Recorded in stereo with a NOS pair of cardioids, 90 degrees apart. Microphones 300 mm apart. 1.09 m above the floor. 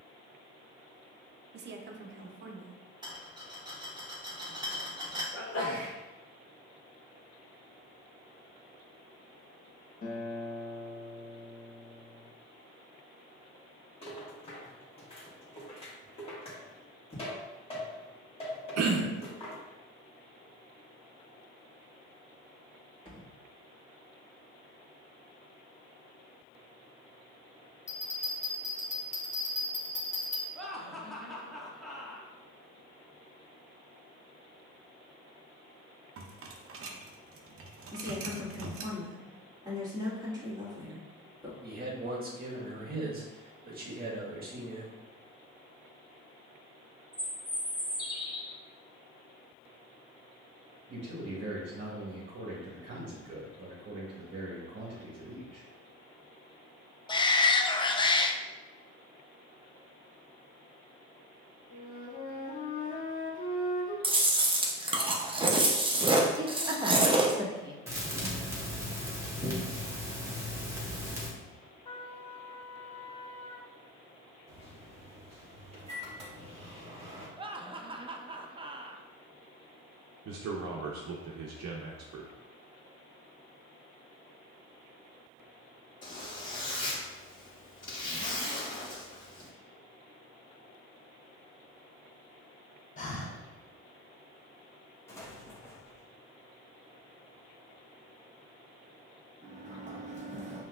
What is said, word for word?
You see, I come from California. You see, I come from California, and there's no country lovelier. But he had once given her his, but she had others he knew. Utility varies not only according to the kinds of good, but according to the varying quantities of each. Mister Roberts looked at his gem expert.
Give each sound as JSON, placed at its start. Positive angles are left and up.
{"t": 1.5, "sound": "a woman speaking", "azimuth_deg": -35, "distance_m": 0.6}
{"t": 3.0, "sound": "a rattle", "azimuth_deg": -15, "distance_m": 1.9}
{"t": 5.3, "sound": "a sneeze", "azimuth_deg": 50, "distance_m": 1.1}
{"t": 10.0, "sound": "a guitar", "azimuth_deg": 30, "distance_m": 1.1}
{"t": 14.0, "sound": "a rattle", "azimuth_deg": 20, "distance_m": 1.9}
{"t": 18.8, "sound": "throat clearing", "azimuth_deg": -65, "distance_m": 0.7}
{"t": 23.1, "sound": "a thud", "azimuth_deg": 20, "distance_m": 1.9}
{"t": 27.9, "sound": "a bell", "azimuth_deg": 25, "distance_m": 1.4}
{"t": 30.6, "sound": "laughter", "azimuth_deg": 0, "distance_m": 1.2}
{"t": 36.2, "sound": "a rattle", "azimuth_deg": -50, "distance_m": 0.6}
{"t": 37.9, "sound": "a woman speaking", "azimuth_deg": -15, "distance_m": 1.9}
{"t": 41.6, "sound": "a man speaking", "azimuth_deg": -35, "distance_m": 1.5}
{"t": 47.1, "sound": "a bird", "azimuth_deg": 15, "distance_m": 1.8}
{"t": 50.9, "sound": "a man speaking", "azimuth_deg": -45, "distance_m": 1.3}
{"t": 57.1, "sound": "a shout", "azimuth_deg": 15, "distance_m": 0.6}
{"t": 61.7, "sound": "a flute", "azimuth_deg": 30, "distance_m": 1.1}
{"t": 64.0, "sound": "chewing", "azimuth_deg": -20, "distance_m": 0.7}
{"t": 66.4, "sound": "a woman speaking", "azimuth_deg": -15, "distance_m": 1.2}
{"t": 67.9, "sound": "a thud", "azimuth_deg": -10, "distance_m": 1.4}
{"t": 71.8, "sound": "a trumpet", "azimuth_deg": 20, "distance_m": 0.9}
{"t": 74.5, "sound": "a microwave", "azimuth_deg": -20, "distance_m": 1.6}
{"t": 77.4, "sound": "laughter", "azimuth_deg": -20, "distance_m": 0.6}
{"t": 80.2, "sound": "a man speaking", "azimuth_deg": -65, "distance_m": 0.7}
{"t": 86.0, "sound": "a zipper", "azimuth_deg": 30, "distance_m": 1.9}
{"t": 93.0, "sound": "breathing", "azimuth_deg": 25, "distance_m": 1.0}
{"t": 95.1, "sound": "an explosion", "azimuth_deg": 10, "distance_m": 1.1}
{"t": 99.4, "sound": "a sliding door", "azimuth_deg": -25, "distance_m": 0.8}